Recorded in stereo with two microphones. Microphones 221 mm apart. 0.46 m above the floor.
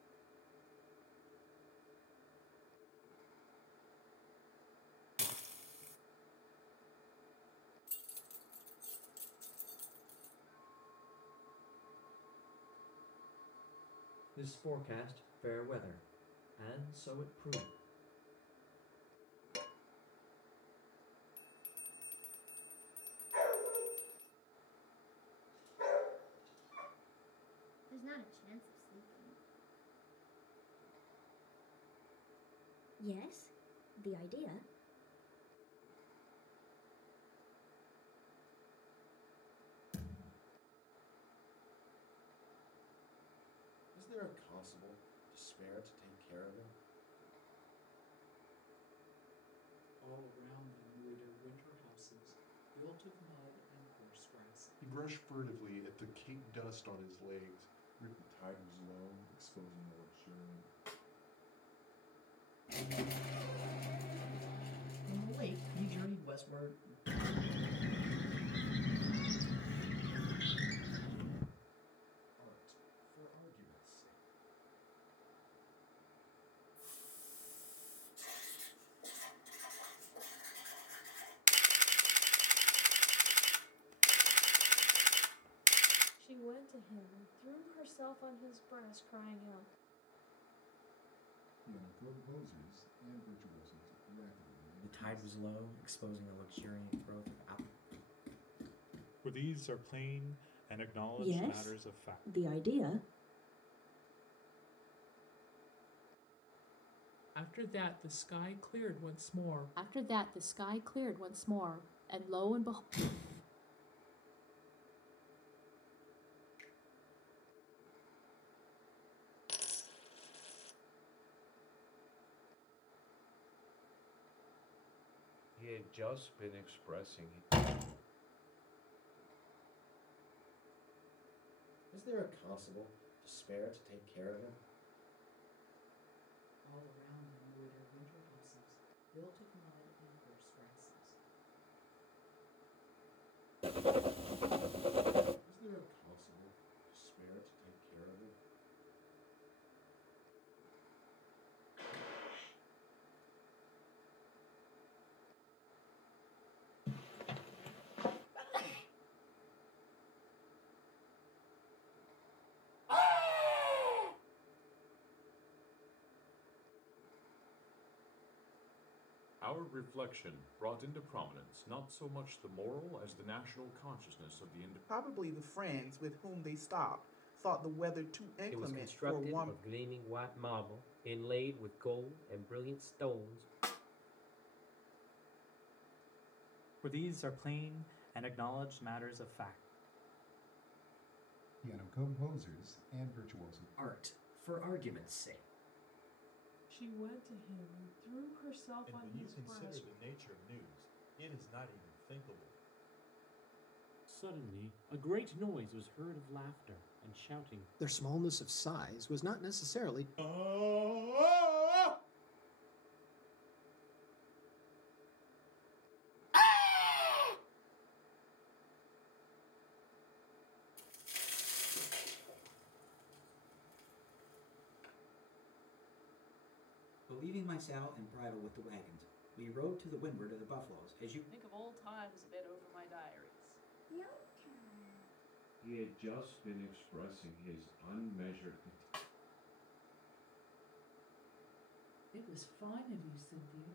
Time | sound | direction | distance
5.2 | dishes clattering | 30° right (ahead or behind) | 1.1 m
7.9 | keys jangling | 45° left (ahead or behind) | 1.9 m
10.5 | a flute | 80° left | 7.5 m
14.4 | a man speaking | 55° left (ahead or behind) | 1.5 m
17.5 | dishes clattering | 55° left (ahead or behind) | 4 m
21.4 | a bell | 65° left (ahead or behind) | 2.5 m
23.3 | a dog barking | 55° left (ahead or behind) | 4 m
27.9 | a woman speaking | 60° left (ahead or behind) | 4 m
33.0 | a woman speaking | 45° left (ahead or behind) | 1.1 m
39.9 | a thud | 80° left | 5.5 m
44.0 | a man speaking | 40° left (ahead or behind) | 3 m
50.0 | a woman speaking | 85° left | 8.5 m
54.8 | a man speaking | 35° left (ahead or behind) | 3 m
58.2 | a man speaking | 40° left (ahead or behind) | 2.5 m
60.9 | a snare drum | 10° left (ahead or behind) | 2.5 m
62.7 | a squeak | 45° left (ahead or behind) | 1.4 m
65.1 | a man speaking | 50° left (ahead or behind) | 4.5 m
67.1 | a bird | 55° left (ahead or behind) | 1.5 m
72.4 | a man speaking | 85° left | 8 m
76.8 | a hiss | 80° left | 6 m
78.2 | writing | 60° left (ahead or behind) | 5.5 m
81.5 | a camera shutter | 35° right (ahead or behind) | 0.6 m
86.2 | a woman speaking | 35° left (ahead or behind) | 2 m
91.7 | a man speaking | 50° left (ahead or behind) | 5 m
94.8 | a man speaking | 65° left (ahead or behind) | 2 m
96.6 | running footsteps | 25° left (ahead or behind) | 1.9 m
99.2 | a man speaking | 35° left (ahead or behind) | 1.0 m
101.2 | a woman speaking | 25° right (ahead or behind) | 0.8 m
107.3 | a woman speaking | 55° left (ahead or behind) | 1.2 m
109.8 | a woman speaking | 20° right (ahead or behind) | 0.7 m
112.9 | a camera shutter | 55° left (ahead or behind) | 1.3 m
116.6 | a finger snap | 65° left (ahead or behind) | 3.5 m
119.5 | a dropped coin | 25° left (ahead or behind) | 0.8 m
125.6 | a man speaking | 5° right (ahead or behind) | 1.5 m
127.5 | a door slam | 25° right (ahead or behind) | 2.5 m
131.9 | a man speaking | 65° left (ahead or behind) | 7 m
136.6 | a woman speaking | 80° left | 7 m
143.6 | writing | 25° right (ahead or behind) | 0.7 m
145.5 | a man speaking | 80° left | 7.5 m
151.8 | a gunshot | 80° left | 8.5 m
156.9 | a zipper | 25° left (ahead or behind) | 1.3 m
158.3 | a sneeze | 20° left (ahead or behind) | 1.4 m
162.9 | a scream | 20° right (ahead or behind) | 1.5 m
169.4 | a man speaking | 10° right (ahead or behind) | 1.8 m
174.9 | a woman speaking | 15° right (ahead or behind) | 1.4 m
178.5 | a man speaking | 10° right (ahead or behind) | 1.1 m
183.6 | a snare drum | 10° left (ahead or behind) | 1.4 m
186.8 | a man speaking | 10° left (ahead or behind) | 0.9 m
191.6 | a man speaking | 5° right (ahead or behind) | 2.5 m
193.8 | a man speaking | 70° left (ahead or behind) | 3 m
196.7 | a woman speaking | 40° left (ahead or behind) | 4 m
198.9 | a man speaking | 15° left (ahead or behind) | 2.5 m
204.1 | a man speaking | 25° right (ahead or behind) | 0.8 m
207.8 | a man speaking | 15° left (ahead or behind) | 0.7 m
210.2 | a scream | 40° right (ahead or behind) | 1.0 m
216.3 | a scream | 40° left (ahead or behind) | 1.0 m
220.8 | a crack | 65° left (ahead or behind) | 6 m
227.1 | a man speaking | 65° left (ahead or behind) | 3.5 m
231.3 | a woman speaking | centre (ahead or behind) | 2 m
233.9 | a child speaking | 75° left (ahead or behind) | 2.5 m
235.6 | a man speaking | 45° left (ahead or behind) | 4 m
238.9 | a snare drum | 5° left (ahead or behind) | 2.5 m
242.1 | a woman speaking | 80° left | 7.5 m